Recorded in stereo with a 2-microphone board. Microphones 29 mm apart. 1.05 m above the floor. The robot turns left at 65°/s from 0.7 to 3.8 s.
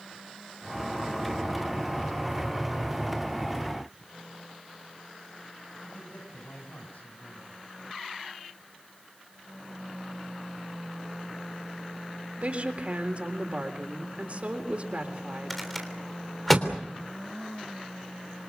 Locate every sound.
5.8 s a man speaking: 85° left, 9 m
12.4 s a woman speaking: 50° right (ahead or behind), 3.5 m
15.5 s a rattle: 5° left (ahead or behind), 3.5 m